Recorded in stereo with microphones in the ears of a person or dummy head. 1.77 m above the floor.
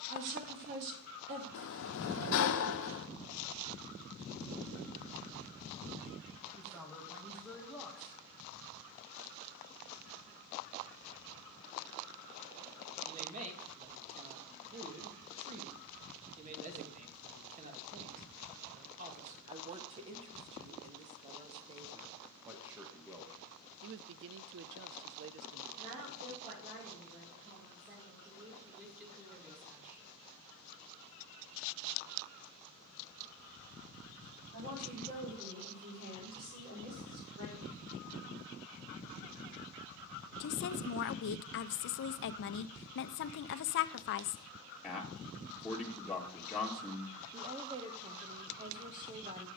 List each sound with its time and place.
0.1 s a woman speaking: 60° right (ahead or behind), 4 m
1.5 s a sliding door: 70° left (ahead or behind), 1.1 m
6.6 s a man speaking: 5° right (ahead or behind), 2.5 m
13.1 s a man speaking: 40° right (ahead or behind), 2.5 m
19.5 s a woman speaking: 35° right (ahead or behind), 1.2 m
22.4 s a man speaking: 10° right (ahead or behind), 1.5 m
23.8 s a man speaking: 60° right (ahead or behind), 0.5 m
25.8 s a woman speaking: 40° right (ahead or behind), 6.5 m
28.6 s a woman speaking: 10° right (ahead or behind), 6 m
34.5 s a woman speaking: 75° right (ahead or behind), 6 m
40.4 s a woman speaking: 60° left (ahead or behind), 0.8 m
44.8 s a man speaking: centre (ahead or behind), 2 m
47.3 s a woman speaking: 25° right (ahead or behind), 1.1 m